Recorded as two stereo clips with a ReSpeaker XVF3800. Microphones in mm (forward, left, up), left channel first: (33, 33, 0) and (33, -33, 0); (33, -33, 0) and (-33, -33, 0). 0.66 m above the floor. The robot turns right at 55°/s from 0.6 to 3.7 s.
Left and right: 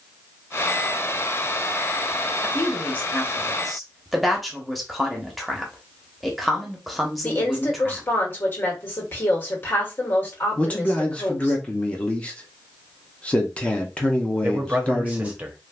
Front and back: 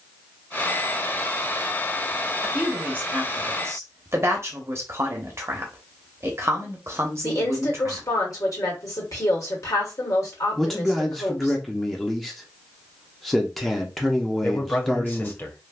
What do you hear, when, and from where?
2.4 s a woman speaking: 110° left, 1.0 m; by 8.1 s straight behind, 1.0 m
7.2 s a woman speaking: 30° left, 1.8 m
10.6 s a man speaking: 80° left, 0.8 m
14.4 s a man speaking: 40° right, 0.9 m